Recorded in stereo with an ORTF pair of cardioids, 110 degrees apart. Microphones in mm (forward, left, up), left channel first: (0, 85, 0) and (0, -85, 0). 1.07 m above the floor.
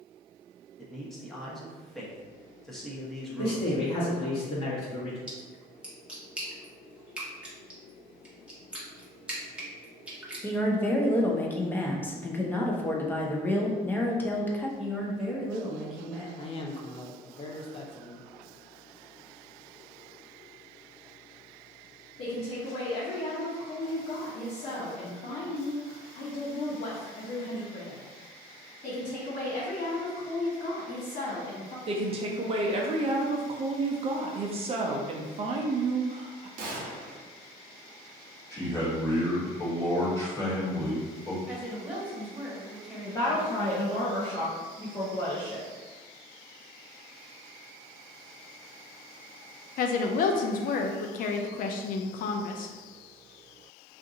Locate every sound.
0.8 s a man speaking: straight ahead, 1.1 m
3.4 s a man speaking: 35° left, 1.3 m
5.3 s a splash: 5° right, 1.0 m
10.4 s a woman speaking: 10° left, 0.7 m
14.8 s a woman speaking: straight ahead, 0.7 m
16.4 s a man speaking: 35° left, 0.6 m
22.2 s a woman speaking: 70° left, 1.0 m
28.8 s a woman speaking: 45° left, 2.0 m
31.9 s a woman speaking: 35° right, 0.5 m
36.6 s a gunshot: 60° right, 0.8 m
38.5 s a man speaking: 20° left, 1.5 m
41.5 s a woman speaking: 10° right, 1.7 m
43.0 s a woman speaking: 20° left, 0.7 m
49.8 s a woman speaking: 60° left, 0.5 m